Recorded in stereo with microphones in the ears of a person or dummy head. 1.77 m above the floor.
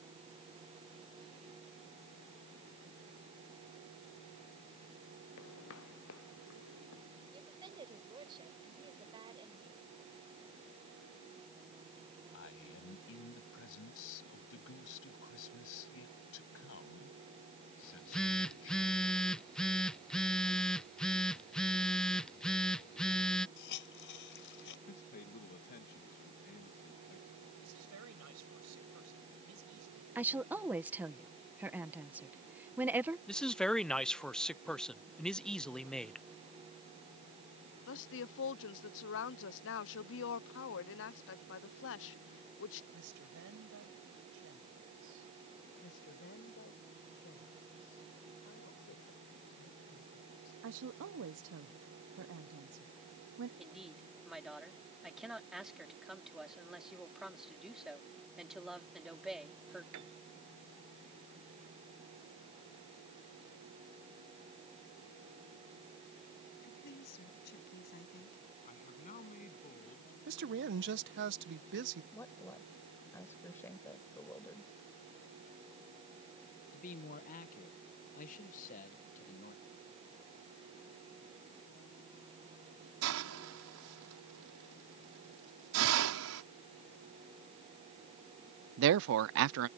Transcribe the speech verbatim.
You've offended his lordship. He is a bad enemy. I am in the presence of the ghost of Christmas yet to come. I shall always tell you, her aunt answered. Whenever... This is very nice for a sick person, and is easily made. Thus the effulgence that surrounds us now shall be o'erpowered in aspect by the flesh, which... Mister Van Dyke Champions. Mister Van Dyke Champions. I shall always tell you, her aunt answered. When... Indeed, my daughter, I cannot ask her to come to us unless you will promise to do so, and to love and obey her... Mister Rand just has to be busy. What blood? asked Grushenka, bewildered. To be more accurate, I should have said to the north. Therefore, after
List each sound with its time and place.
5.4 s footsteps: 75° left (ahead or behind)
7.3 s a woman speaking: 25° right (ahead or behind)
12.3 s a man speaking: 70° left (ahead or behind)
17.8 s a phone buzzing: centre (ahead or behind)
23.6 s a hiss: 65° left (ahead or behind)
24.9 s a man speaking: 50° left (ahead or behind)
27.6 s a man speaking: 85° right
30.1 s a woman speaking: 10° right (ahead or behind)
33.3 s a man speaking: 5° left (ahead or behind)
37.9 s a woman speaking: 65° left (ahead or behind)
42.9 s a woman speaking: 70° right (ahead or behind)
45.8 s a woman speaking: 55° left (ahead or behind)
50.6 s a woman speaking: 70° right (ahead or behind)
53.6 s a woman speaking: centre (ahead or behind)
59.9 s a piano: 75° right (ahead or behind)
66.6 s a woman speaking: 55° left (ahead or behind)
68.7 s a man speaking: 45° left (ahead or behind)
70.3 s a man speaking: 60° right (ahead or behind)
72.1 s a woman speaking: 10° left (ahead or behind)
76.7 s a man speaking: 40° left (ahead or behind)
83.0 s a hiss: 80° right
88.8 s a woman speaking: 65° right (ahead or behind)